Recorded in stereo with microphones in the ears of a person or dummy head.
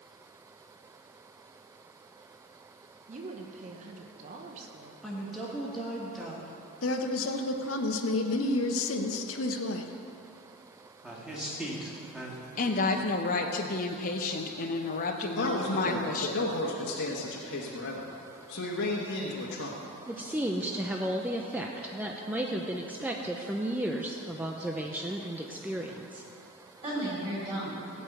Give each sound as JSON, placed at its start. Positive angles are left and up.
{"t": 3.1, "sound": "a woman speaking", "side_deg": -35, "distance_m": 1.0}
{"t": 5.0, "sound": "a woman speaking", "side_deg": 5, "distance_m": 1.5}
{"t": 6.8, "sound": "a woman speaking", "side_deg": 65, "distance_m": 1.0}
{"t": 11.0, "sound": "a man speaking", "side_deg": -5, "distance_m": 2.0}
{"t": 12.6, "sound": "a woman speaking", "side_deg": 40, "distance_m": 0.9}
{"t": 15.4, "sound": "a man speaking", "side_deg": 60, "distance_m": 1.2}
{"t": 20.1, "sound": "a woman speaking", "side_deg": 0, "distance_m": 0.5}
{"t": 26.8, "sound": "a woman speaking", "side_deg": -35, "distance_m": 5.0}